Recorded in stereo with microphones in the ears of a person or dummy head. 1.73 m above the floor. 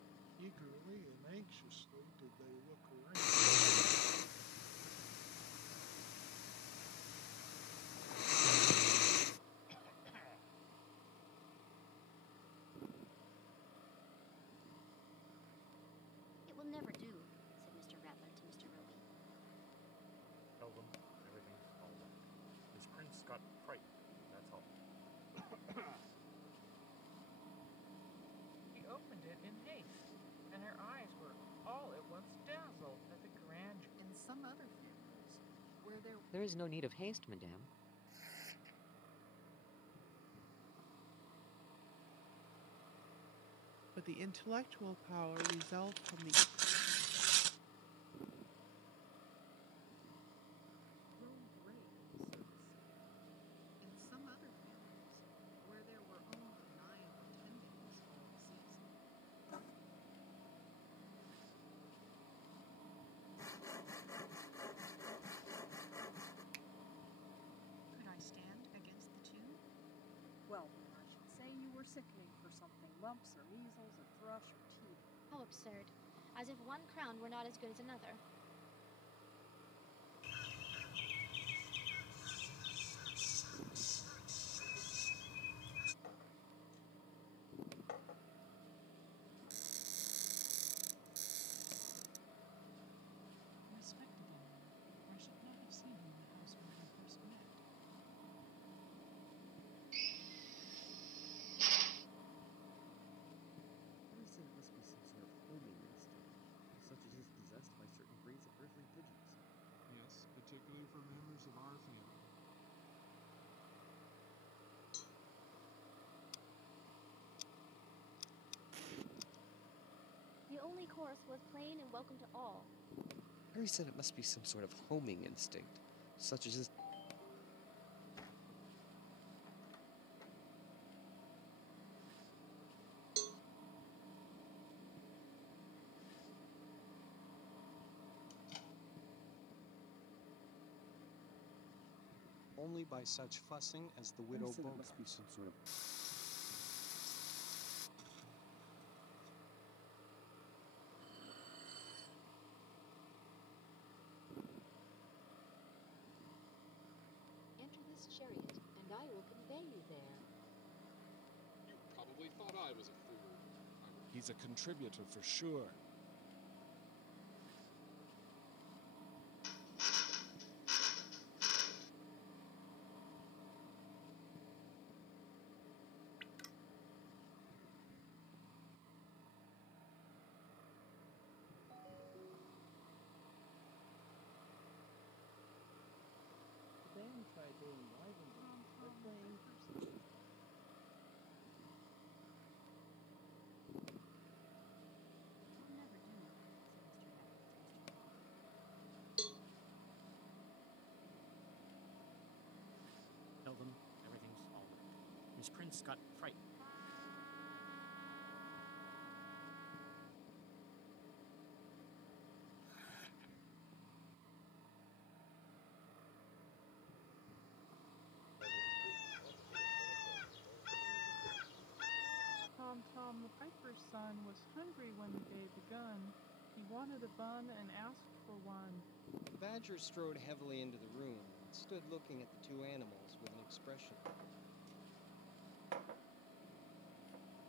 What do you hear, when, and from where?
0.4 s a man speaking: 75° right (ahead or behind)
3.1 s snoring: 55° left (ahead or behind)
9.7 s a cough: 5° left (ahead or behind)
16.5 s a woman speaking: centre (ahead or behind)
20.6 s a man speaking: 20° right (ahead or behind)
25.3 s a cough: 20° right (ahead or behind)
28.7 s a woman speaking: 10° right (ahead or behind)
34.0 s a woman speaking: 25° right (ahead or behind)
36.3 s a man speaking: 5° left (ahead or behind)
38.1 s tearing paper: 20° right (ahead or behind)
44.0 s a woman speaking: 40° right (ahead or behind)
45.4 s tearing paper: 80° right
51.1 s a woman speaking: 70° right (ahead or behind)
53.8 s a woman speaking: 15° right (ahead or behind)
59.5 s writing: 45° left (ahead or behind)
63.4 s sawing: 15° left (ahead or behind)
66.5 s a finger snap: 50° right (ahead or behind)
67.9 s a woman speaking: 80° right
70.5 s a woman speaking: 20° left (ahead or behind)
75.3 s a woman speaking: 5° right (ahead or behind)
80.2 s a bird: 70° left (ahead or behind)
86.0 s a clink: 55° left (ahead or behind)
89.5 s crushing: 75° right (ahead or behind)
93.7 s a woman speaking: 60° right (ahead or behind)
99.9 s a drill: 45° right (ahead or behind)
104.1 s a man speaking: 15° left (ahead or behind)
109.9 s a man speaking: 20° right (ahead or behind)
114.9 s a cowbell: 65° left (ahead or behind)
116.3 s scissors: 50° left (ahead or behind)
118.7 s an explosion: 40° right (ahead or behind)
120.5 s a woman speaking: 15° right (ahead or behind)
123.5 s a man speaking: 55° left (ahead or behind)
126.8 s a ringtone: 45° left (ahead or behind)
128.2 s a sliding door: 15° left (ahead or behind)
133.2 s a cowbell: 55° right (ahead or behind)
138.3 s a microwave: 50° left (ahead or behind)
142.6 s a man speaking: 20° left (ahead or behind)
144.3 s a man speaking: 55° right (ahead or behind)
145.7 s frying: 60° left (ahead or behind)
148.0 s a splash: 80° right
150.9 s dishes clattering: 50° right (ahead or behind)
157.6 s a woman speaking: 25° left (ahead or behind)
161.7 s a man speaking: 45° left (ahead or behind)
164.1 s a man speaking: 45° right (ahead or behind)
169.4 s a drill: 75° left (ahead or behind)
176.2 s dripping: centre (ahead or behind)
181.7 s a ringtone: 30° right (ahead or behind)
186.8 s a woman speaking: 35° right (ahead or behind)
188.4 s a woman speaking: 70° left (ahead or behind)
189.8 s a whoosh: 75° right (ahead or behind)
195.5 s a woman speaking: 60° right (ahead or behind)
199.2 s a cowbell: 5° right (ahead or behind)
203.4 s a man speaking: 75° right (ahead or behind)
206.6 s a trumpet: 25° right (ahead or behind)
212.6 s tearing paper: 5° left (ahead or behind)
218.4 s a scream: 70° left (ahead or behind)
222.6 s a woman speaking: 25° right (ahead or behind)
229.3 s a man speaking: 35° left (ahead or behind)
234.1 s a clink: 40° right (ahead or behind)